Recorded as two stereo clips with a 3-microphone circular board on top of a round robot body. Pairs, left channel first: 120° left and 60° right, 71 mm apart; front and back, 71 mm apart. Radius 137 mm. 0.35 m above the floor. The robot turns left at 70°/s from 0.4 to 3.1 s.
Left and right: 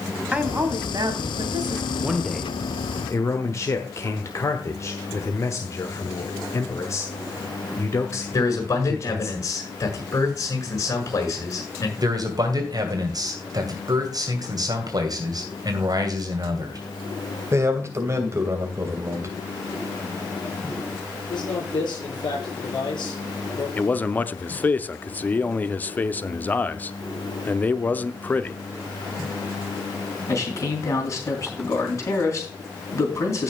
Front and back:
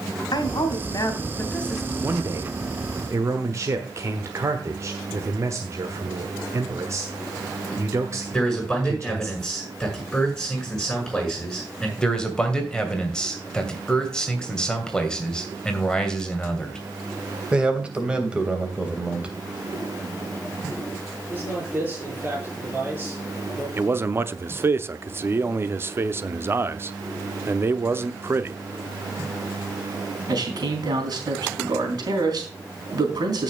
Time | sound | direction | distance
0.3 | a woman speaking | 10° left | 2.5 m
2.0 | a man speaking | 135° right | 1.4 m
8.3 | a man speaking | 85° left | 7 m
12.0 | a man speaking | 80° right | 2.5 m
17.5 | a man speaking | 105° right | 3 m
21.3 | a man speaking | 115° left | 8.5 m
23.8 | a man speaking | 165° left | 0.9 m
30.3 | a man speaking | 165° left | 4 m